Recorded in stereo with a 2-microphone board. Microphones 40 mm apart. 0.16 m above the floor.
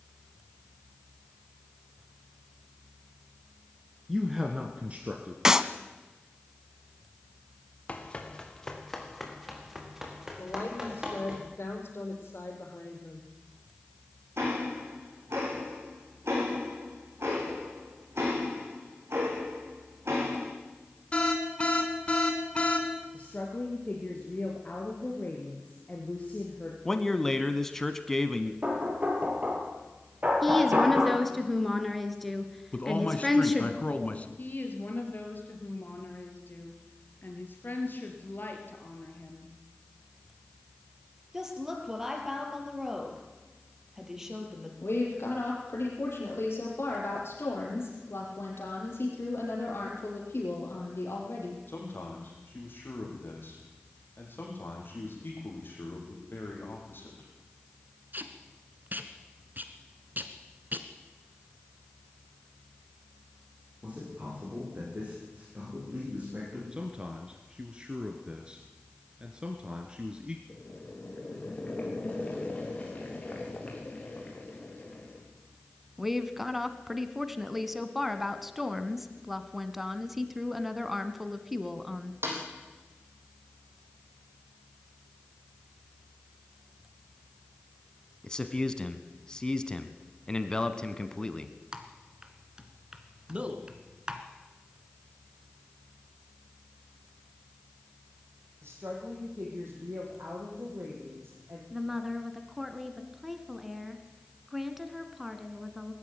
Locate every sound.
4.1 s a man speaking: centre (ahead or behind), 1.9 m; by 5.3 s 50° right (ahead or behind), 2 m
5.5 s a clap: 15° right (ahead or behind), 0.8 m
7.9 s running footsteps: 35° left (ahead or behind), 3 m; by 11.4 s 15° right (ahead or behind), 6.5 m
10.4 s a woman speaking: 65° left (ahead or behind), 5 m
14.4 s ticking: 85° right, 4.5 m
21.1 s an alarm: 25° left (ahead or behind), 2.5 m
23.1 s a woman speaking: 35° left (ahead or behind), 3 m
26.9 s a man speaking: 10° left (ahead or behind), 1.0 m
28.6 s knocking: 40° right (ahead or behind), 3.5 m
30.4 s a woman speaking: 5° left (ahead or behind), 2.5 m
32.7 s a man speaking: 35° left (ahead or behind), 1.8 m
34.4 s a woman speaking: 50° left (ahead or behind), 4 m
41.3 s a woman speaking: 15° right (ahead or behind), 4 m
44.8 s a woman speaking: 70° left (ahead or behind), 6.5 m
51.7 s a man speaking: 55° left (ahead or behind), 6.5 m
58.1 s tape being pulled: 50° right (ahead or behind), 1.6 m
63.8 s a man speaking: 30° right (ahead or behind), 9.5 m
66.7 s a man speaking: 25° right (ahead or behind), 1.8 m
70.5 s boiling: 30° left (ahead or behind), 4.5 m
76.0 s a woman speaking: 5° right (ahead or behind), 1.4 m
82.2 s a snare drum: 70° right (ahead or behind), 4.5 m
88.2 s a man speaking: 20° left (ahead or behind), 1.2 m
91.7 s typing on a keyboard: 20° right (ahead or behind), 2.0 m
93.3 s a man speaking: 30° right (ahead or behind), 2 m
98.6 s a woman speaking: 70° right (ahead or behind), 8 m
101.7 s a woman speaking: 5° right (ahead or behind), 1.9 m